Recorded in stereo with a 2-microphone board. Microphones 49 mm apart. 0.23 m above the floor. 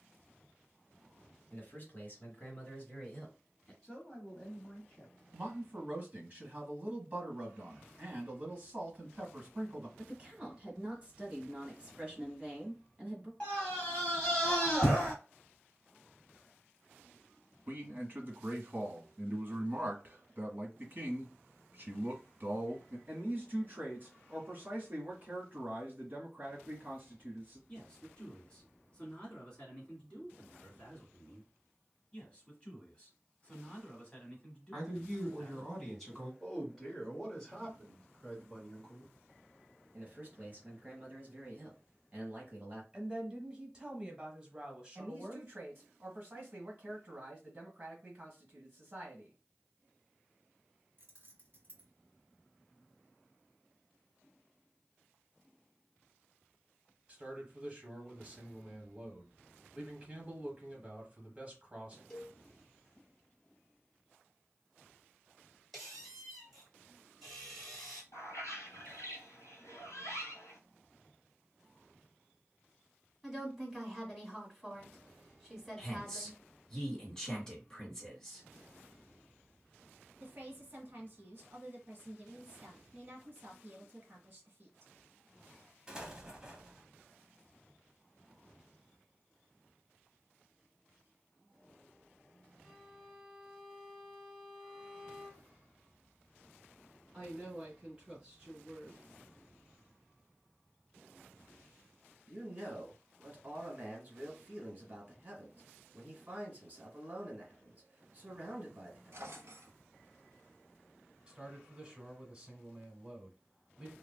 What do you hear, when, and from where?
1.5 s a man speaking: 40° left (ahead or behind), 1.5 m; by 3.7 s 20° left (ahead or behind), 1.8 m
3.8 s a man speaking: 10° left (ahead or behind), 1.1 m
5.3 s a man speaking: 30° right (ahead or behind), 1.3 m
10.0 s a woman speaking: 20° right (ahead or behind), 1.5 m
13.4 s a scream: 15° left (ahead or behind), 1.0 m
17.7 s a man speaking: 45° right (ahead or behind), 1.3 m
23.1 s a man speaking: 35° right (ahead or behind), 1.6 m
27.7 s a man speaking: 15° left (ahead or behind), 2 m
32.1 s a man speaking: 25° left (ahead or behind), 1.2 m
34.7 s a man speaking: centre (ahead or behind), 2.5 m
36.4 s a man speaking: 5° right (ahead or behind), 1.8 m
39.9 s a man speaking: 35° right (ahead or behind), 1.2 m
42.9 s a woman speaking: 15° right (ahead or behind), 1.0 m
45.0 s a man speaking: 30° right (ahead or behind), 1.3 m
51.0 s keys jangling: 40° right (ahead or behind), 1.5 m
57.1 s a man speaking: 30° right (ahead or behind), 1.1 m
62.1 s a cowbell: 5° left (ahead or behind), 0.7 m
65.7 s a squeak: centre (ahead or behind), 1.7 m
68.1 s a bird: 85° left, 1.0 m
73.2 s a woman speaking: 5° right (ahead or behind), 2 m
75.8 s a woman speaking: 15° left (ahead or behind), 1.8 m
80.2 s a woman speaking: 35° right (ahead or behind), 1.3 m
85.9 s an explosion: 15° right (ahead or behind), 0.7 m
92.6 s a violin: 5° right (ahead or behind), 1.0 m
97.1 s a woman speaking: 15° right (ahead or behind), 1.5 m
102.3 s a man speaking: 35° right (ahead or behind), 1.3 m
109.1 s a drawer: 65° right (ahead or behind), 1.1 m
111.3 s a man speaking: 10° right (ahead or behind), 1.0 m